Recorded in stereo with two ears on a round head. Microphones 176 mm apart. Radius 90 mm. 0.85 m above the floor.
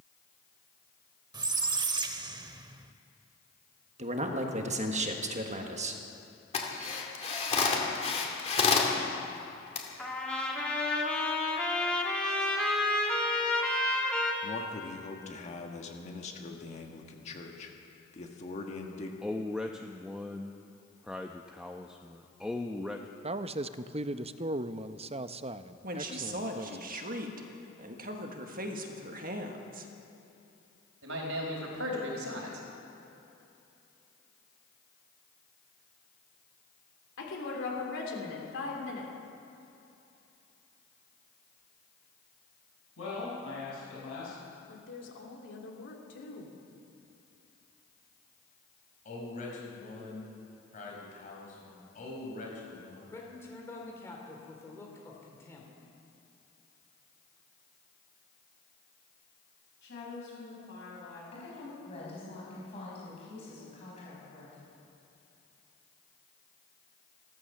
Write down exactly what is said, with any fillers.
They were not likely to send ships to Atlantis. Nor could he hope to have as a minister of the Anglican Church the authority and dignity. O wretched one, cried the talisman. O wretched. Bowers has completed a storeroom on the south side. When Excellent. she saw it, she shrieked and covered her face with her hands. They might nail me for perjury besides. I can order up a regiment in five minutes. Well, I asked at last. But there's all the other work, too. O wretched one, cried the talisman. O wretched one. Breton turned on the captive with a look of contempt. Shadows from the firelight. Academic bread is not confined to the cases of contract bread.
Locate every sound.
1.3 s a squeak: 20° right (ahead or behind), 0.6 m
4.0 s a man speaking: 35° right (ahead or behind), 1.4 m
6.5 s a drill: 35° left (ahead or behind), 2 m
10.0 s a trumpet: 5° left (ahead or behind), 2 m
14.4 s a man speaking: 35° left (ahead or behind), 1.5 m
19.2 s a man speaking: 5° right (ahead or behind), 0.6 m
23.2 s a man speaking: 30° right (ahead or behind), 0.5 m
25.8 s a woman speaking: 45° right (ahead or behind), 1.4 m
31.0 s a man speaking: 80° right, 4 m
37.2 s a woman speaking: 70° left (ahead or behind), 3 m
43.0 s a man speaking: 75° left (ahead or behind), 6.5 m
44.7 s a woman speaking: 65° left (ahead or behind), 2.5 m
49.0 s a man speaking: 40° left (ahead or behind), 4 m
53.1 s a man speaking: 15° left (ahead or behind), 2.5 m
59.8 s a woman speaking: 70° left (ahead or behind), 7 m
61.3 s a woman speaking: 30° left (ahead or behind), 4.5 m